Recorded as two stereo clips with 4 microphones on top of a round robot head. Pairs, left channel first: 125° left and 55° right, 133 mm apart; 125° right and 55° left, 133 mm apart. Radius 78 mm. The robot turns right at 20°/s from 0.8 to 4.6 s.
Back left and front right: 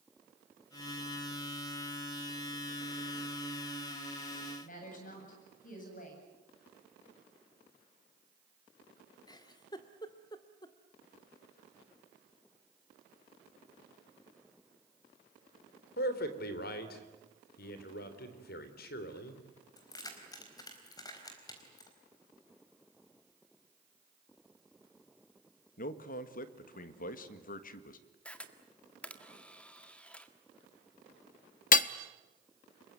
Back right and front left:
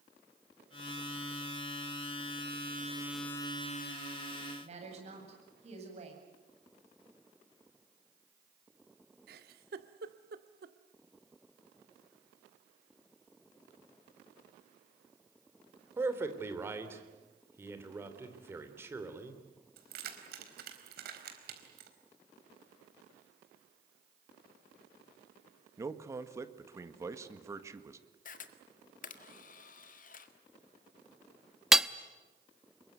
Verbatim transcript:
Matters not. He is away. Perfectly right, he interrupted very cheerily. No conflict between vice and virtue was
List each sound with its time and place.
4.6 s a woman speaking: 95° left, 8.5 m
9.3 s a giggle: 65° left, 1.7 m
16.0 s a man speaking: 130° left, 3.5 m
19.8 s keys jangling: 60° left, 4 m
25.8 s a man speaking: 125° left, 1.8 m
28.2 s a camera shutter: 155° right, 1.7 m
31.7 s hammering: 140° left, 0.6 m